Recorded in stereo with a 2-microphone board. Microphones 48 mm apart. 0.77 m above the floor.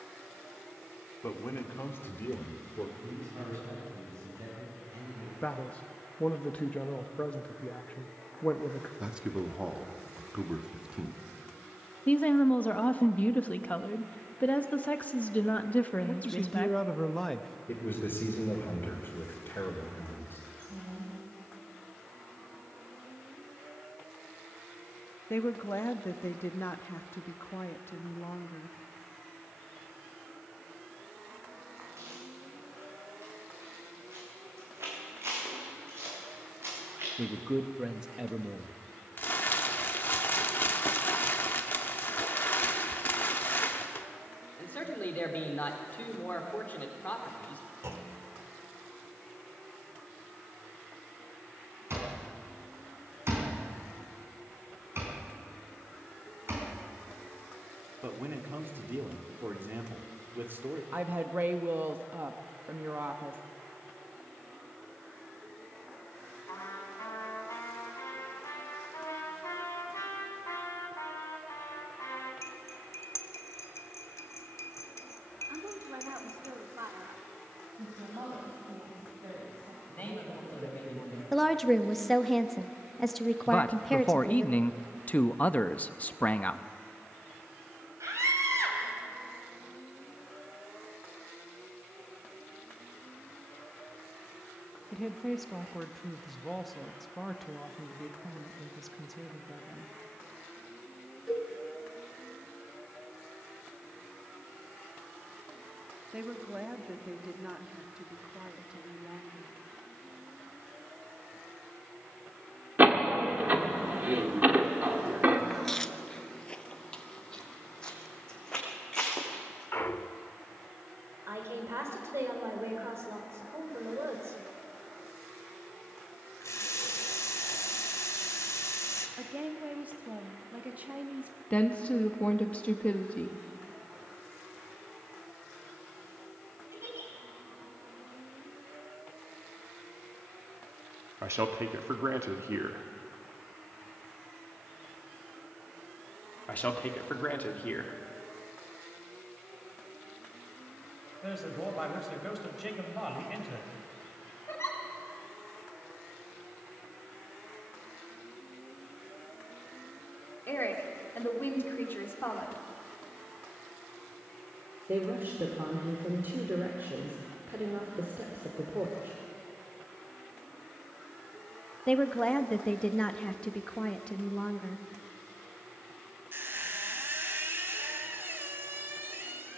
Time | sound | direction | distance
1.2 | a man speaking | 65° left (ahead or behind) | 1.8 m
3.0 | a man speaking | 80° right | 7.5 m
5.4 | a man speaking | 30° left (ahead or behind) | 0.9 m
9.0 | a man speaking | 20° right (ahead or behind) | 1.3 m
12.1 | a woman speaking | 30° left (ahead or behind) | 0.9 m
16.1 | a man speaking | 10° left (ahead or behind) | 0.7 m
17.7 | a man speaking | 45° left (ahead or behind) | 2.5 m
20.6 | a woman speaking | 45° right (ahead or behind) | 6 m
25.3 | a woman speaking | 50° left (ahead or behind) | 0.8 m
31.8 | footsteps | 65° right (ahead or behind) | 6.5 m
37.2 | a man speaking | 15° right (ahead or behind) | 1.0 m
39.2 | crumpling | 40° left (ahead or behind) | 1.2 m
44.6 | a man speaking | 35° left (ahead or behind) | 2.5 m
47.8 | a clunk | 65° right (ahead or behind) | 1.8 m
51.9 | an alarm clock | 55° right (ahead or behind) | 4 m
58.0 | a man speaking | 45° right (ahead or behind) | 1.7 m
60.9 | a woman speaking | 40° right (ahead or behind) | 1.0 m
66.5 | a trumpet | 80° left | 4.5 m
72.4 | cutlery clinking | 80° left | 1.2 m
75.5 | a woman speaking | 70° right (ahead or behind) | 2 m
77.8 | a woman speaking | 65° right (ahead or behind) | 4 m
79.9 | a man speaking | 35° left (ahead or behind) | 5.5 m
81.3 | a woman speaking | centre (ahead or behind) | 1.0 m
83.5 | a man speaking | 30° left (ahead or behind) | 0.6 m
88.0 | a scream | 80° right | 4 m
94.9 | a woman speaking | centre (ahead or behind) | 1.0 m
101.3 | a cowbell | 5° right (ahead or behind) | 3 m
106.1 | a woman speaking | 20° right (ahead or behind) | 1.3 m
112.8 | a door slam | 35° right (ahead or behind) | 1.6 m
115.5 | footsteps | 5° left (ahead or behind) | 0.9 m
119.7 | a clunk | 50° left (ahead or behind) | 0.6 m
121.3 | a woman speaking | 60° right (ahead or behind) | 3 m
126.4 | a running tap | 85° left | 2.0 m
129.2 | a woman speaking | 35° right (ahead or behind) | 1.5 m
131.5 | a woman speaking | 30° left (ahead or behind) | 1.1 m
136.7 | a giggle | 65° right (ahead or behind) | 3.5 m
141.2 | a man speaking | 70° right (ahead or behind) | 1.2 m
146.5 | a man speaking | 35° left (ahead or behind) | 1.7 m
151.2 | a man speaking | 5° right (ahead or behind) | 4 m
154.5 | a giggle | 55° left (ahead or behind) | 5.5 m
160.5 | a woman speaking | 45° left (ahead or behind) | 2.5 m
164.9 | a woman speaking | 50° right (ahead or behind) | 2.0 m
171.9 | a woman speaking | 20° left (ahead or behind) | 1.0 m
176.3 | a squeak | 50° right (ahead or behind) | 1.6 m